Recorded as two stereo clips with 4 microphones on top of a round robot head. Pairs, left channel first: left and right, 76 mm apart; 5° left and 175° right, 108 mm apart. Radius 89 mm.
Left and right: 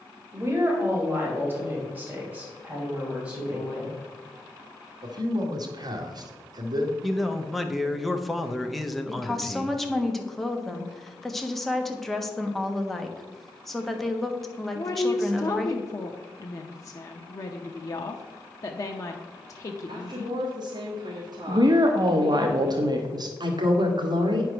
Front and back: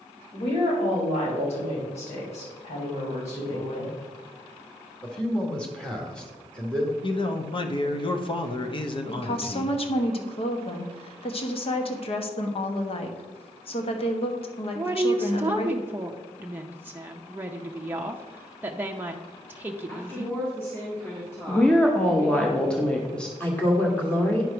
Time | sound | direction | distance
0.3 | a woman speaking | 35° right | 3.5 m
5.0 | a man speaking | 80° right | 1.6 m
7.0 | a man speaking | straight ahead | 1.0 m
9.1 | a woman speaking | 5° left | 1.4 m
14.8 | a woman speaking | 115° left | 0.7 m
19.9 | a woman speaking | 65° right | 1.8 m
21.5 | a woman speaking | 80° right | 0.8 m
23.4 | a woman speaking | 70° right | 1.9 m